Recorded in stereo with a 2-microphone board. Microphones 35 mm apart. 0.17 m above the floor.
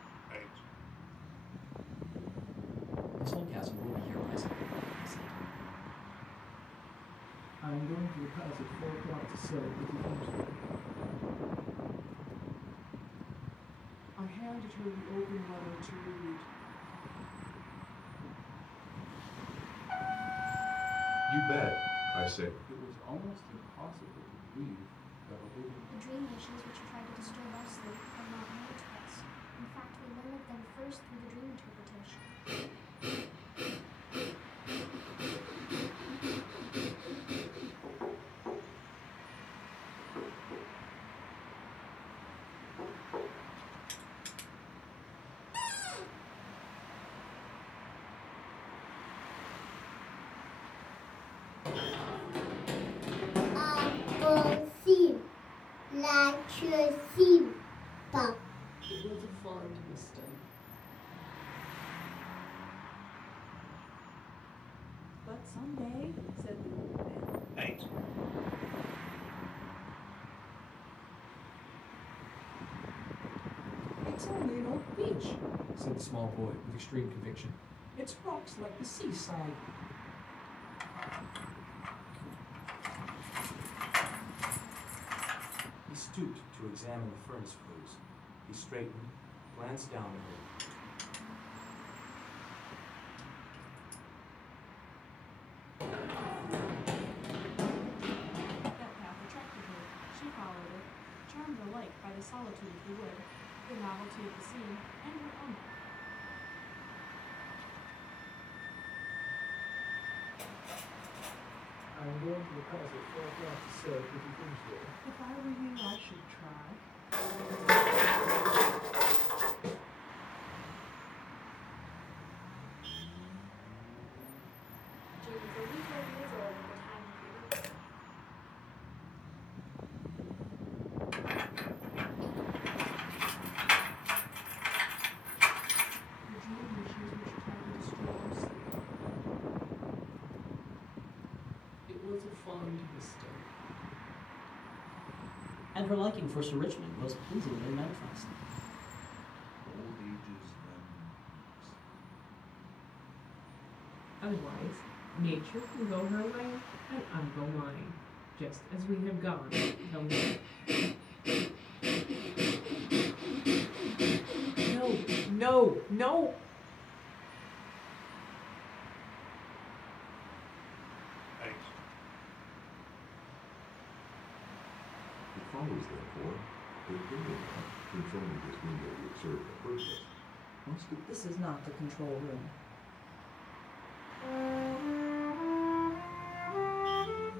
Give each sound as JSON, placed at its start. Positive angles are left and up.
{"t": 0.3, "sound": "a man speaking", "side_deg": 10, "distance_m": 1.2}
{"t": 3.2, "sound": "a man speaking", "side_deg": -10, "distance_m": 1.2}
{"t": 7.6, "sound": "a man speaking", "side_deg": 40, "distance_m": 2.0}
{"t": 14.2, "sound": "a woman speaking", "side_deg": 15, "distance_m": 1.1}
{"t": 19.9, "sound": "a trumpet", "side_deg": -10, "distance_m": 0.9}
{"t": 21.3, "sound": "a man speaking", "side_deg": -40, "distance_m": 1.3}
{"t": 22.7, "sound": "a man speaking", "side_deg": -20, "distance_m": 1.3}
{"t": 25.9, "sound": "a woman speaking", "side_deg": -20, "distance_m": 1.0}
{"t": 32.5, "sound": "breathing", "side_deg": -35, "distance_m": 1.8}
{"t": 37.8, "sound": "knocking", "side_deg": 40, "distance_m": 1.0}
{"t": 43.9, "sound": "crushing", "side_deg": 30, "distance_m": 2.5}
{"t": 45.5, "sound": "a cupboard door", "side_deg": 50, "distance_m": 0.6}
{"t": 51.6, "sound": "running footsteps", "side_deg": -30, "distance_m": 1.5}
{"t": 53.5, "sound": "singing", "side_deg": 10, "distance_m": 1.7}
{"t": 58.9, "sound": "a woman speaking", "side_deg": -20, "distance_m": 2.0}
{"t": 65.3, "sound": "a woman speaking", "side_deg": 25, "distance_m": 2.5}
{"t": 67.6, "sound": "a man speaking", "side_deg": 20, "distance_m": 3.5}
{"t": 74.0, "sound": "a man speaking", "side_deg": 0, "distance_m": 1.5}
{"t": 80.8, "sound": "keys jangling", "side_deg": -5, "distance_m": 0.8}
{"t": 85.9, "sound": "a man speaking", "side_deg": -35, "distance_m": 1.3}
{"t": 90.6, "sound": "crushing", "side_deg": 25, "distance_m": 3.5}
{"t": 95.8, "sound": "running footsteps", "side_deg": -55, "distance_m": 1.3}
{"t": 98.8, "sound": "a woman speaking", "side_deg": 15, "distance_m": 1.1}
{"t": 105.7, "sound": "a flute", "side_deg": 5, "distance_m": 2.0}
{"t": 110.4, "sound": "cutlery clinking", "side_deg": -15, "distance_m": 2.5}
{"t": 111.9, "sound": "a man speaking", "side_deg": -25, "distance_m": 1.8}
{"t": 115.0, "sound": "a woman speaking", "side_deg": -45, "distance_m": 1.5}
{"t": 117.1, "sound": "a rattle", "side_deg": 20, "distance_m": 1.1}
{"t": 119.6, "sound": "a snare drum", "side_deg": 20, "distance_m": 3.0}
{"t": 125.2, "sound": "a woman speaking", "side_deg": 30, "distance_m": 2.0}
{"t": 127.5, "sound": "a dropped coin", "side_deg": 20, "distance_m": 0.5}
{"t": 131.1, "sound": "keys jangling", "side_deg": -25, "distance_m": 1.2}
{"t": 136.3, "sound": "a woman speaking", "side_deg": -15, "distance_m": 1.1}
{"t": 138.7, "sound": "a ringtone", "side_deg": 25, "distance_m": 3.5}
{"t": 141.9, "sound": "a woman speaking", "side_deg": 5, "distance_m": 1.8}
{"t": 145.8, "sound": "a man speaking", "side_deg": 20, "distance_m": 1.0}
{"t": 149.7, "sound": "a man speaking", "side_deg": 15, "distance_m": 1.2}
{"t": 154.2, "sound": "a woman speaking", "side_deg": 30, "distance_m": 3.0}
{"t": 159.5, "sound": "breathing", "side_deg": 20, "distance_m": 0.7}
{"t": 164.7, "sound": "a woman speaking", "side_deg": -15, "distance_m": 1.1}
{"t": 171.4, "sound": "a man speaking", "side_deg": 20, "distance_m": 1.7}
{"t": 175.3, "sound": "a man speaking", "side_deg": -35, "distance_m": 1.2}
{"t": 181.1, "sound": "a woman speaking", "side_deg": -20, "distance_m": 1.8}
{"t": 184.2, "sound": "a flute", "side_deg": 35, "distance_m": 0.6}